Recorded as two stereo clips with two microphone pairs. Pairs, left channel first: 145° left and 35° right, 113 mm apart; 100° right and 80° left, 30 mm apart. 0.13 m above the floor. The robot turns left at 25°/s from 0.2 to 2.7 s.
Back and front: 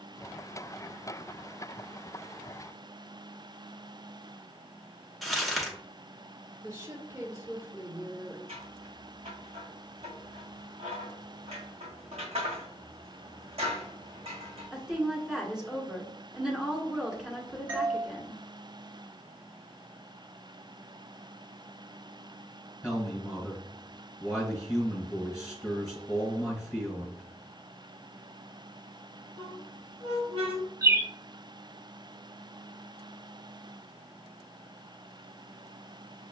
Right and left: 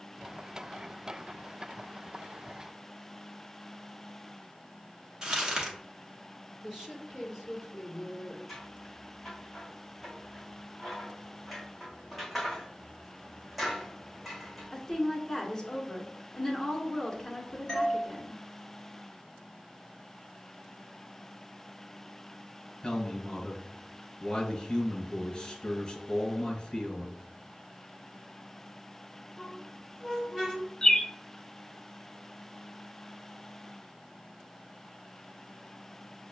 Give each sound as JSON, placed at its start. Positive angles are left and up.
{"t": 5.2, "sound": "crumpling", "azimuth_deg": 60, "distance_m": 1.1}
{"t": 6.6, "sound": "a woman speaking", "azimuth_deg": 15, "distance_m": 1.9}
{"t": 8.5, "sound": "scissors", "azimuth_deg": -5, "distance_m": 1.5}
{"t": 14.7, "sound": "a woman speaking", "azimuth_deg": -105, "distance_m": 1.0}
{"t": 17.7, "sound": "a doorbell", "azimuth_deg": -70, "distance_m": 1.6}
{"t": 22.8, "sound": "a man speaking", "azimuth_deg": -135, "distance_m": 1.4}
{"t": 29.4, "sound": "a squeak", "azimuth_deg": -10, "distance_m": 1.3}
{"t": 30.8, "sound": "a bird", "azimuth_deg": -50, "distance_m": 0.5}